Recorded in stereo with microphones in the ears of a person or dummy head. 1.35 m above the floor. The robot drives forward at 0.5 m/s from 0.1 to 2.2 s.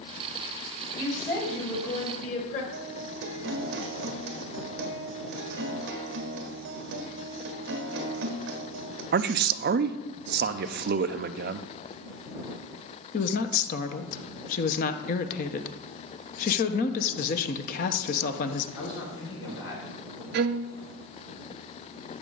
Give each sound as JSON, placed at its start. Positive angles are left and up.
{"t": 0.9, "sound": "a woman speaking", "side_deg": 30, "distance_m": 3.0}
{"t": 2.7, "sound": "a guitar", "side_deg": -60, "distance_m": 1.3}
{"t": 9.1, "sound": "a man speaking", "side_deg": -45, "distance_m": 0.5}
{"t": 13.1, "sound": "a woman speaking", "side_deg": 45, "distance_m": 0.9}
{"t": 18.8, "sound": "a man speaking", "side_deg": 75, "distance_m": 4.0}
{"t": 20.3, "sound": "a violin", "side_deg": -55, "distance_m": 0.6}